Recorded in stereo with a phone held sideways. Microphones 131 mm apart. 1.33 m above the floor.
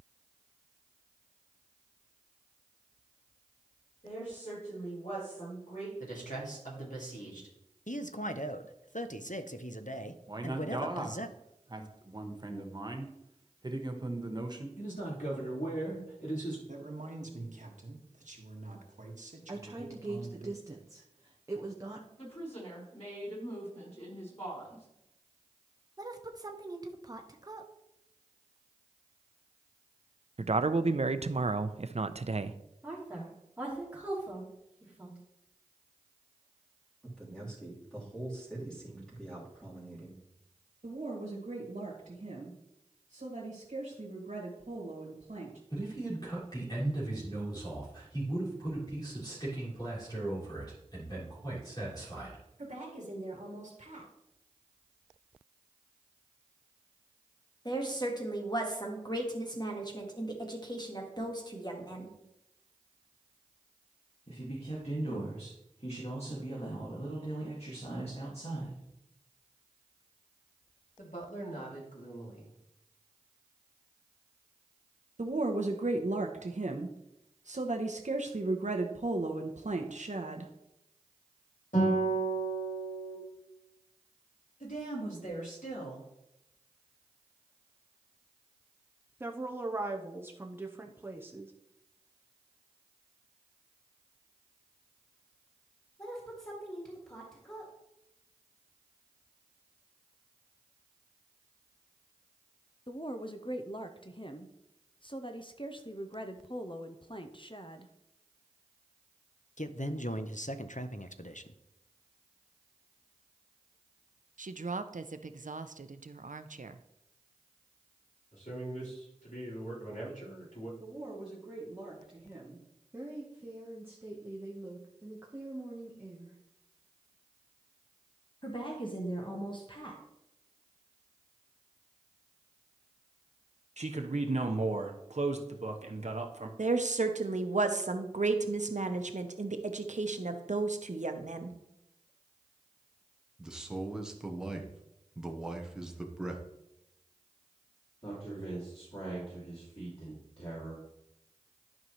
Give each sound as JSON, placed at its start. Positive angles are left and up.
{"t": 4.0, "sound": "a woman speaking", "side_deg": 70, "distance_m": 4.5}
{"t": 6.0, "sound": "a man speaking", "side_deg": 85, "distance_m": 2.0}
{"t": 7.9, "sound": "a man speaking", "side_deg": 80, "distance_m": 0.6}
{"t": 10.3, "sound": "a man speaking", "side_deg": -35, "distance_m": 1.0}
{"t": 14.8, "sound": "a man speaking", "side_deg": 80, "distance_m": 3.5}
{"t": 16.7, "sound": "a man speaking", "side_deg": -70, "distance_m": 1.7}
{"t": 19.5, "sound": "a woman speaking", "side_deg": -25, "distance_m": 0.8}
{"t": 22.2, "sound": "a woman speaking", "side_deg": 55, "distance_m": 4.0}
{"t": 26.0, "sound": "a woman speaking", "side_deg": -30, "distance_m": 0.7}
{"t": 30.4, "sound": "a man speaking", "side_deg": -55, "distance_m": 0.5}
{"t": 32.8, "sound": "a woman speaking", "side_deg": -10, "distance_m": 3.0}
{"t": 37.0, "sound": "a man speaking", "side_deg": 5, "distance_m": 3.5}
{"t": 40.8, "sound": "a woman speaking", "side_deg": -75, "distance_m": 2.0}
{"t": 45.7, "sound": "a man speaking", "side_deg": 30, "distance_m": 3.5}
{"t": 52.6, "sound": "a woman speaking", "side_deg": -70, "distance_m": 2.5}
{"t": 57.6, "sound": "a woman speaking", "side_deg": 35, "distance_m": 1.6}
{"t": 64.3, "sound": "a man speaking", "side_deg": 50, "distance_m": 1.9}
{"t": 71.0, "sound": "a woman speaking", "side_deg": 80, "distance_m": 3.0}
{"t": 75.2, "sound": "a woman speaking", "side_deg": -70, "distance_m": 0.8}
{"t": 81.7, "sound": "a guitar", "side_deg": 80, "distance_m": 4.5}
{"t": 84.6, "sound": "a woman speaking", "side_deg": 80, "distance_m": 3.0}
{"t": 89.2, "sound": "a woman speaking", "side_deg": -15, "distance_m": 0.7}
{"t": 96.0, "sound": "a woman speaking", "side_deg": 30, "distance_m": 1.8}
{"t": 102.9, "sound": "a woman speaking", "side_deg": 40, "distance_m": 0.5}
{"t": 109.6, "sound": "a man speaking", "side_deg": 75, "distance_m": 0.5}
{"t": 114.4, "sound": "a woman speaking", "side_deg": -90, "distance_m": 0.5}
{"t": 118.3, "sound": "a man speaking", "side_deg": 80, "distance_m": 4.0}
{"t": 120.8, "sound": "a woman speaking", "side_deg": -5, "distance_m": 2.0}
{"t": 122.9, "sound": "a woman speaking", "side_deg": -15, "distance_m": 1.0}
{"t": 128.4, "sound": "a woman speaking", "side_deg": 40, "distance_m": 1.0}
{"t": 133.8, "sound": "a man speaking", "side_deg": -65, "distance_m": 1.0}
{"t": 136.6, "sound": "a woman speaking", "side_deg": -70, "distance_m": 0.8}
{"t": 143.4, "sound": "a man speaking", "side_deg": -5, "distance_m": 1.0}
{"t": 148.0, "sound": "a man speaking", "side_deg": 50, "distance_m": 2.5}